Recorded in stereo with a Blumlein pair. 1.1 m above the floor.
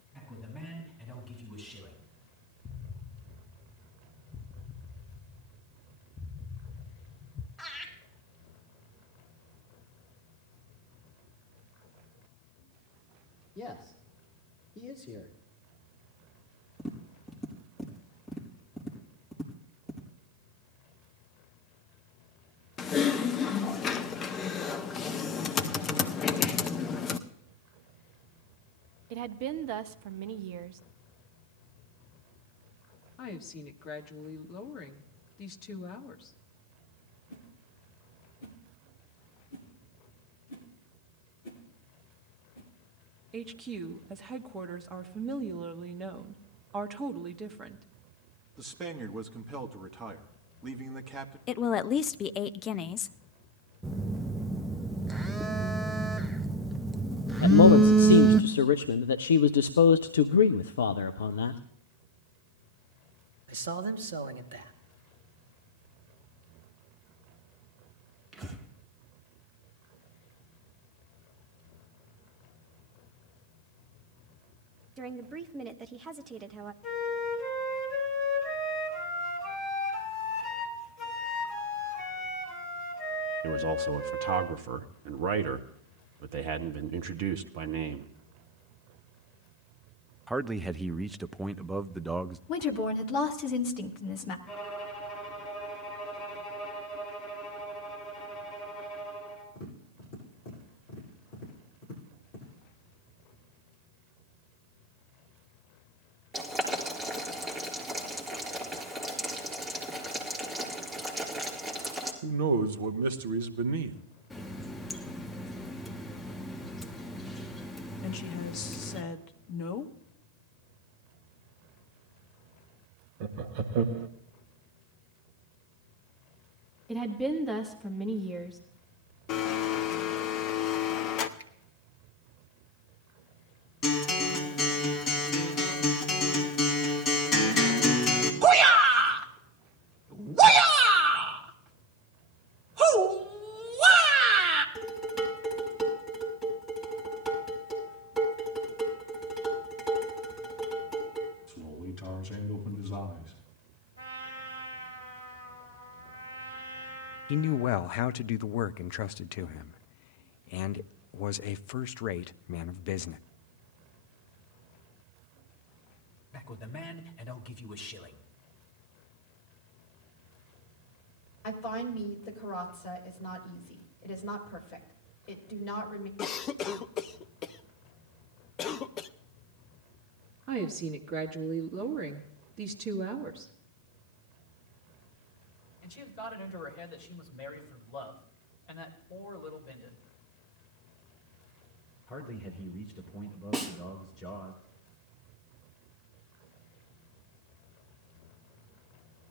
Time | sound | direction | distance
0.1 | a man speaking | 5° left | 7.5 m
2.6 | an explosion | 25° left | 0.6 m
7.6 | laughter | 5° left | 9.5 m
13.6 | a man speaking | 25° left | 2.5 m
16.8 | tapping | 5° left | 4.5 m
22.8 | typing on a keyboard | 25° left | 1.0 m
29.1 | a woman speaking | 50° right | 0.9 m
33.2 | a woman speaking | 40° left | 2.0 m
37.3 | a whoosh | 60° left | 4.5 m
43.3 | a woman speaking | 25° right | 1.5 m
48.6 | a man speaking | 20° right | 1.6 m
51.5 | a woman speaking | 30° left | 0.7 m
53.8 | a phone buzzing | 5° right | 0.8 m
57.4 | a man speaking | 65° left | 0.6 m
63.5 | a man speaking | 60° right | 1.4 m
68.3 | breathing | 15° right | 2 m
75.0 | a woman speaking | 20° right | 1.4 m
76.8 | a flute | 35° left | 5.5 m
83.4 | a man speaking | 50° right | 1.0 m
90.3 | a man speaking | 5° right | 0.6 m
92.5 | a woman speaking | 40° left | 2 m
94.5 | a violin | 30° left | 6 m
99.5 | tapping | 50° left | 8.5 m
106.3 | boiling | 5° right | 4 m
112.2 | a man speaking | 60° right | 1.2 m
114.3 | a running tap | 10° left | 1.4 m
118.0 | a woman speaking | 40° left | 1.4 m
123.2 | laughter | 45° right | 1.3 m
126.9 | a woman speaking | straight ahead | 1.6 m
129.3 | a blender | 40° left | 1.0 m
131.4 | a finger snap | 65° right | 1.5 m
133.8 | a guitar | 25° left | 3.5 m
138.4 | a shout | 30° right | 2.5 m
144.8 | dishes clattering | 5° left | 5.5 m
151.5 | a man speaking | 40° left | 7 m
154.0 | a trumpet | 70° left | 5 m
157.3 | a man speaking | 50° left | 0.5 m
166.3 | a man speaking | 40° left | 3 m
171.4 | a woman speaking | 45° left | 5 m
176.2 | a cough | 30° left | 1.1 m
180.5 | a woman speaking | 35° right | 1.9 m
185.8 | a man speaking | 45° left | 4.5 m
192.1 | a man speaking | 35° left | 3.5 m
193.5 | a snare drum | 5° right | 3.5 m